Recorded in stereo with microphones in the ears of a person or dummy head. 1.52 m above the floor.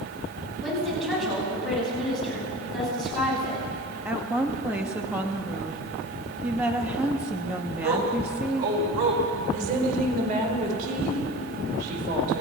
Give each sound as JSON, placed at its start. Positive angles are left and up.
{"t": 0.6, "sound": "a woman speaking", "side_deg": 0, "distance_m": 9.5}
{"t": 4.0, "sound": "a woman speaking", "side_deg": -5, "distance_m": 1.8}
{"t": 7.8, "sound": "a man speaking", "side_deg": -65, "distance_m": 5.0}
{"t": 9.5, "sound": "a woman speaking", "side_deg": -40, "distance_m": 5.0}